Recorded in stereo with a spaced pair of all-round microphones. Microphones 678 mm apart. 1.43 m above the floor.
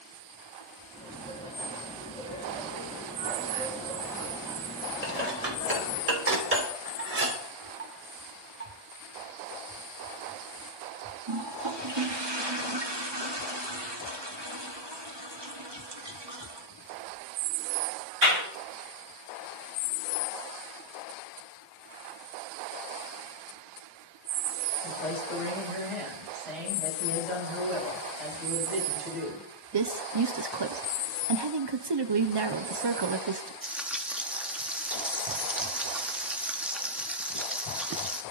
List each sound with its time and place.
0.9 s laughter: 10° left (ahead or behind), 3 m
5.0 s dishes clattering: 60° right (ahead or behind), 3.5 m
11.3 s a toilet flushing: 40° right (ahead or behind), 2 m
18.2 s a clap: 45° left (ahead or behind), 3.5 m
24.8 s a man speaking: 50° right (ahead or behind), 8 m
29.7 s a woman speaking: 40° right (ahead or behind), 0.8 m
33.6 s frying: centre (ahead or behind), 1.1 m